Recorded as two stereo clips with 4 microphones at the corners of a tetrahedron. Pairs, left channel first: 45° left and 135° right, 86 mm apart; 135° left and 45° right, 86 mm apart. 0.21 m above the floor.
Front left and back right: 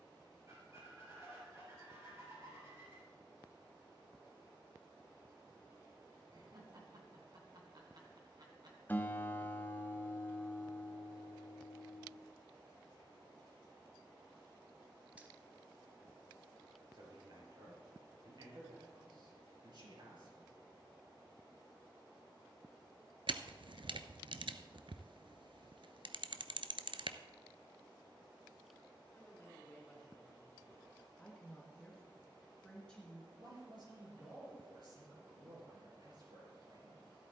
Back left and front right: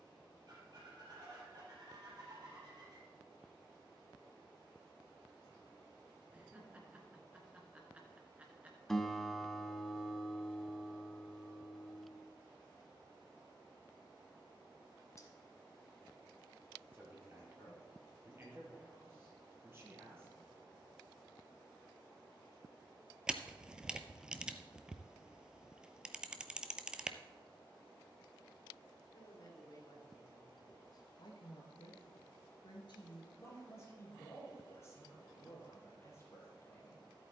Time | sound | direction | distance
0.5 | a squeak | 80° right | 4 m
6.3 | laughter | 115° right | 2.5 m
8.9 | a guitar | 60° left | 0.8 m
15.2 | keys jangling | 160° left | 1.1 m
16.9 | a man speaking | 105° right | 4 m
23.3 | a camera shutter | 125° right | 0.6 m
29.1 | a man speaking | 110° left | 3 m
31.2 | a woman speaking | 125° left | 2.5 m
33.4 | a man speaking | 165° right | 4.5 m